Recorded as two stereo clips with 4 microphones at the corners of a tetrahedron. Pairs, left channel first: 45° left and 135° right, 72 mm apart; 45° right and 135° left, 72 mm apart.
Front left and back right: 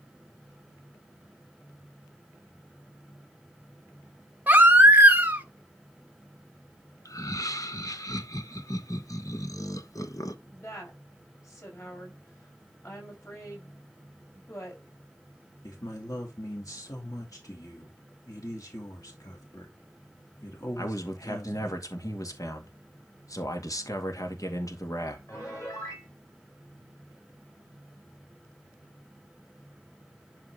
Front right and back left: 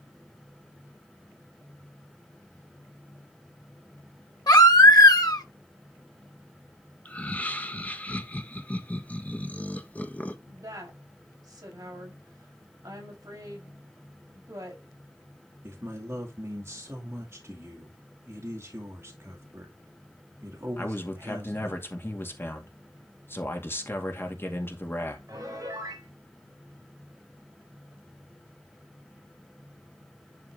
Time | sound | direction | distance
4.5 | a baby crying | 70° right | 1.5 m
7.0 | laughter | 20° left | 1.3 m
10.5 | a woman speaking | 95° left | 7 m
15.6 | a man speaking | 80° left | 2.5 m
20.8 | a man speaking | 10° left | 2 m
25.3 | a piano | 95° left | 5 m